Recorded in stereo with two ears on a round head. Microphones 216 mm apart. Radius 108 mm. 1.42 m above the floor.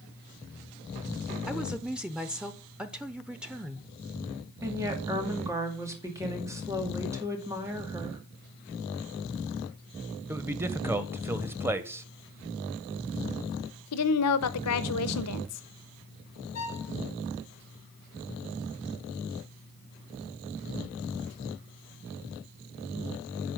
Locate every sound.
1.5 s a woman speaking: 5° right (ahead or behind), 0.7 m
4.6 s a woman speaking: 15° right (ahead or behind), 2.5 m
10.3 s a man speaking: 10° right (ahead or behind), 0.9 m
13.9 s a woman speaking: 75° left (ahead or behind), 0.9 m
16.5 s a violin: 30° left (ahead or behind), 6 m